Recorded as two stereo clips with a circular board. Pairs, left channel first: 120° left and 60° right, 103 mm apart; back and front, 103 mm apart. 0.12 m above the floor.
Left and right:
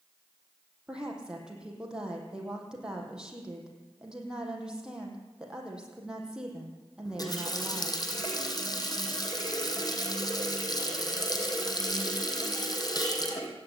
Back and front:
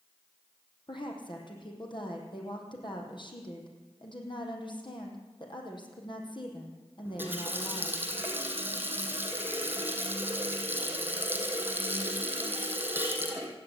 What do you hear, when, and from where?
0.9 s a woman speaking: 145° right, 5 m
7.0 s a running tap: 70° left, 3.5 m